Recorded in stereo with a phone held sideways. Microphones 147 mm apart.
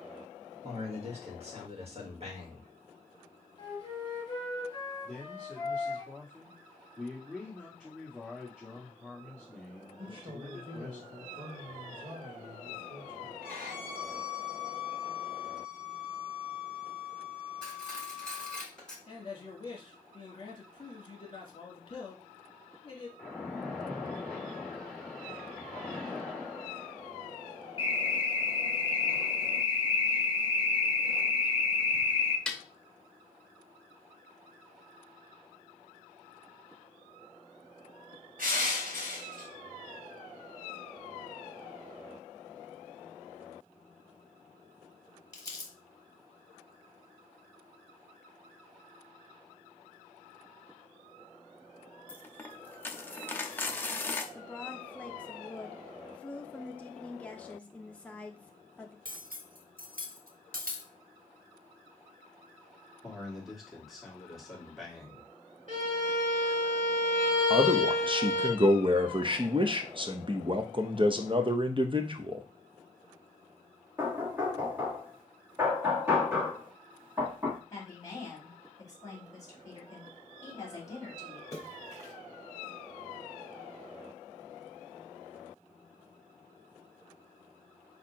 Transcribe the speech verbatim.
Or in the distance sounded a sudden bang. Then, said Missus Boffin, we agree not to revive John Harmon's name and to let it rest in And as your wish being granted proves you did not swallow the pill, idiot. In the sides of Far in the distance sounded a sudden bang. Otherwise, she can go wherever she wishes and be welcomed as another individual. Happy man, exclaimed Mister Peterkin. He has a dinner to eat.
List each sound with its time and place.
0.6 s a man speaking: 45° right (ahead or behind), 1.4 m
3.6 s a flute: 35° left (ahead or behind), 2.5 m
5.0 s a man speaking: 5° right (ahead or behind), 1.8 m
10.0 s a man speaking: 35° right (ahead or behind), 1.5 m
13.4 s a violin: 80° right, 1.0 m
17.6 s cutlery clinking: 5° left (ahead or behind), 2.5 m
19.1 s a man speaking: 35° left (ahead or behind), 2 m
23.2 s a splash: 5° left (ahead or behind), 2 m
27.8 s an alarm: 30° left (ahead or behind), 2.5 m
32.5 s a snare drum: 5° left (ahead or behind), 0.9 m
38.4 s crushing: 70° right (ahead or behind), 1.6 m
45.3 s crumpling: 25° left (ahead or behind), 2.5 m
52.1 s a dropped coin: 15° left (ahead or behind), 0.5 m
54.4 s a woman speaking: 10° left (ahead or behind), 0.8 m
59.0 s cutlery clinking: 75° right (ahead or behind), 0.9 m
63.0 s a man speaking: centre (ahead or behind), 1.9 m
65.7 s a violin: 60° right (ahead or behind), 1.5 m
67.5 s a man speaking: 35° right (ahead or behind), 0.7 m
74.0 s knocking: 15° right (ahead or behind), 1.7 m
77.7 s a woman speaking: 25° left (ahead or behind), 2.5 m
81.5 s a splash: 20° left (ahead or behind), 2.5 m